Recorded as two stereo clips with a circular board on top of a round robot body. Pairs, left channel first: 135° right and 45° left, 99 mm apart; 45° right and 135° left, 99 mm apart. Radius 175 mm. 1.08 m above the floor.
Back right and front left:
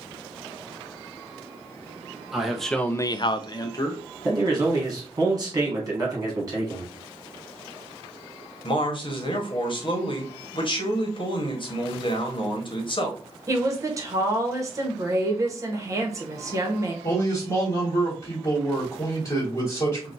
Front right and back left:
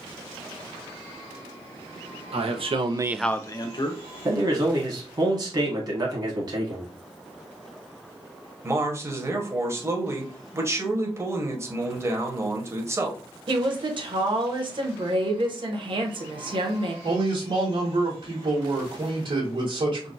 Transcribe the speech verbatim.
I have shown thee how to enter. Then there is only his own statement that nothing has been taken. Mars is therefore slowly but surely pulling its moon down onto itself. He was the tallest and bravest and handsomest young man. Only a small number of people were acquainted with such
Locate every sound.
2.3 s a man speaking: 130° left, 1.0 m; by 4.0 s 80° right, 1.1 m
4.2 s a man speaking: 95° left, 1.4 m
8.6 s a man speaking: 165° right, 1.2 m
13.5 s a woman speaking: 105° left, 1.1 m
17.0 s a man speaking: 170° left, 1.6 m